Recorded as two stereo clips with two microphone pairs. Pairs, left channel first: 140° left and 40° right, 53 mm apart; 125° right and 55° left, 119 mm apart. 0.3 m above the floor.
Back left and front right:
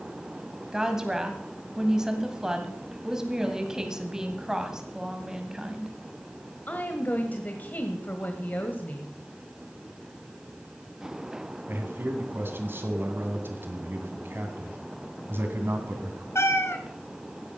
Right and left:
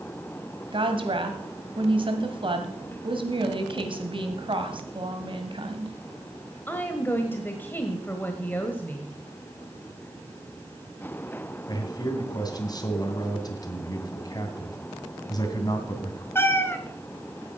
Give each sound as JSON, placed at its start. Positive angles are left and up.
{"t": 0.7, "sound": "a woman speaking", "azimuth_deg": 35, "distance_m": 1.6}
{"t": 6.7, "sound": "a woman speaking", "azimuth_deg": 170, "distance_m": 1.3}
{"t": 11.7, "sound": "a man speaking", "azimuth_deg": -75, "distance_m": 2.0}
{"t": 16.4, "sound": "a cat meowing", "azimuth_deg": 165, "distance_m": 1.2}